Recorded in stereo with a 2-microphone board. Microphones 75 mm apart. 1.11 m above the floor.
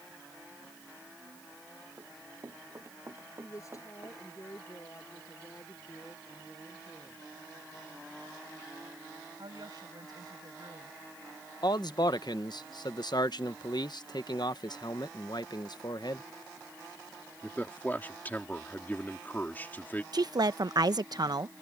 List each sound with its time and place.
2.0 s running footsteps: 40° right (ahead or behind); by 4.4 s 35° right (ahead or behind)
3.4 s a woman speaking: 45° left (ahead or behind)
9.4 s a woman speaking: 65° right (ahead or behind)
11.6 s a man speaking: 65° left (ahead or behind)
17.4 s a man speaking: 25° left (ahead or behind)
20.1 s a woman speaking: 60° right (ahead or behind)